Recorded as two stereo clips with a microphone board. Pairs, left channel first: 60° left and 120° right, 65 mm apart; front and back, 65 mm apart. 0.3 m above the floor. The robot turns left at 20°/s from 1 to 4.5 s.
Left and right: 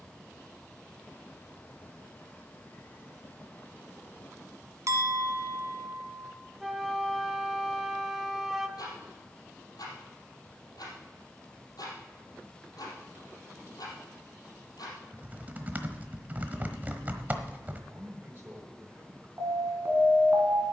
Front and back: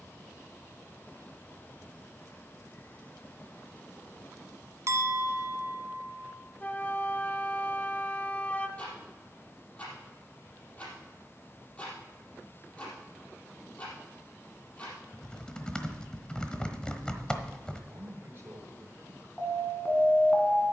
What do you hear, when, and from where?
4.9 s a clink: 145° right, 1.4 m
6.6 s a flute: 40° right, 0.9 m
8.8 s ticking: 65° left, 5 m
15.1 s typing on a keyboard: 70° right, 1.1 m
17.9 s a man speaking: 155° right, 1.6 m
19.4 s an alarm: 75° right, 1.7 m